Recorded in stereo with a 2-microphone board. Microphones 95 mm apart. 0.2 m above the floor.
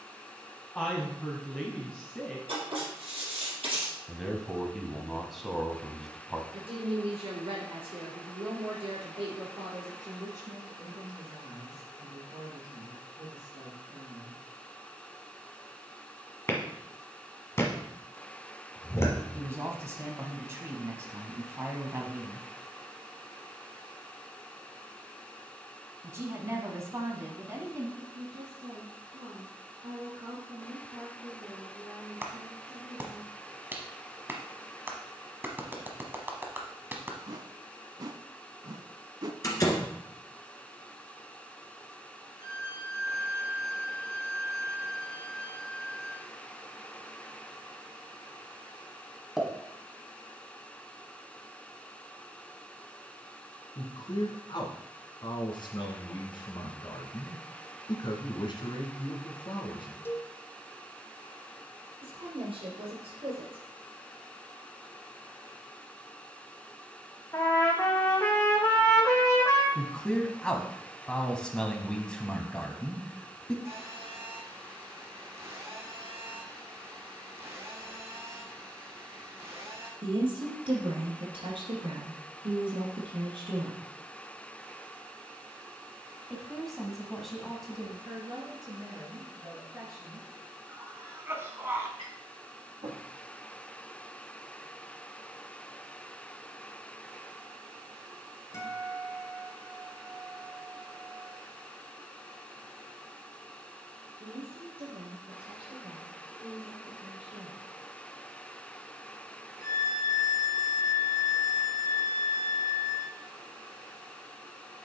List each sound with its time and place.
0.8 s a woman speaking: 10° left (ahead or behind), 1.2 m
2.5 s writing: 75° right (ahead or behind), 4.5 m
4.1 s a man speaking: centre (ahead or behind), 1.0 m
6.5 s a woman speaking: 70° right (ahead or behind), 4 m
10.0 s a woman speaking: 40° right (ahead or behind), 3 m
16.5 s a clap: 30° left (ahead or behind), 1.4 m
19.3 s a man speaking: 25° right (ahead or behind), 1.0 m
26.0 s a woman speaking: 30° right (ahead or behind), 1.1 m
28.0 s a woman speaking: 45° right (ahead or behind), 1.7 m
32.2 s a clap: 20° right (ahead or behind), 1.0 m
37.3 s a whoosh: 45° right (ahead or behind), 0.5 m
39.4 s a door slam: 40° left (ahead or behind), 1.9 m
42.4 s a violin: 30° right (ahead or behind), 0.6 m
49.4 s a pop: centre (ahead or behind), 1.5 m
53.8 s a man speaking: 55° left (ahead or behind), 1.7 m
60.0 s a cowbell: 25° left (ahead or behind), 0.6 m
62.0 s a woman speaking: 75° right (ahead or behind), 3.5 m
67.3 s a trumpet: 35° left (ahead or behind), 1.8 m
69.8 s a man speaking: 10° left (ahead or behind), 1.0 m
73.7 s a phone buzzing: 30° right (ahead or behind), 3.5 m
80.0 s a woman speaking: 65° right (ahead or behind), 2.5 m
86.3 s a woman speaking: centre (ahead or behind), 1.5 m
88.0 s a woman speaking: 40° right (ahead or behind), 3 m
90.7 s a cough: 25° right (ahead or behind), 1.5 m
92.0 s tapping: 80° right, 4 m
98.5 s a guitar: 35° left (ahead or behind), 1.8 m
104.2 s a woman speaking: 65° right (ahead or behind), 4 m
109.6 s a violin: 35° left (ahead or behind), 1.0 m